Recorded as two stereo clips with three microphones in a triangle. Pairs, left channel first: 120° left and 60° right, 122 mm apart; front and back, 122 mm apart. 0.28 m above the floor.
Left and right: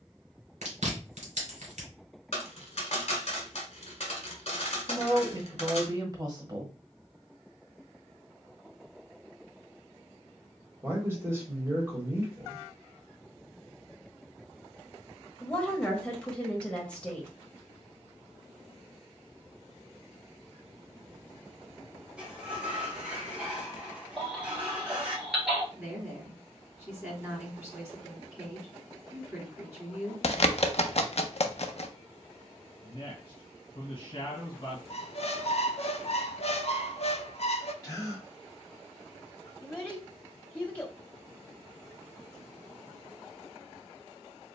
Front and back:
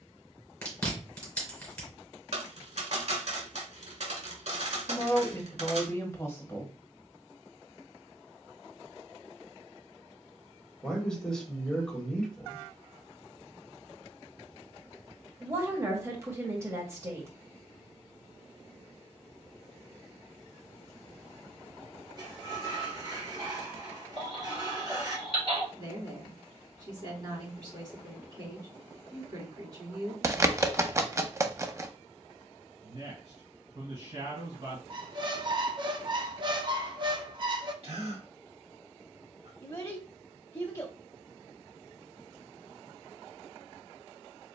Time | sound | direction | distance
0.6 | chewing | 80° right | 2.5 m
2.3 | a dropped coin | 155° left | 1.4 m
4.9 | a woman speaking | 45° right | 1.4 m
10.8 | a man speaking | 75° right | 1.5 m
15.4 | a woman speaking | 175° right | 1.2 m
22.2 | a sliding door | 135° right | 1.5 m
24.2 | a baby crying | 145° right | 2.5 m
25.8 | a woman speaking | 125° right | 3 m
30.2 | a bird | 115° left | 0.5 m
32.8 | a man speaking | 145° left | 2.0 m
34.9 | a squeak | 135° left | 0.5 m
37.8 | a gasp | 175° left | 1.8 m
39.6 | a child speaking | 50° left | 0.8 m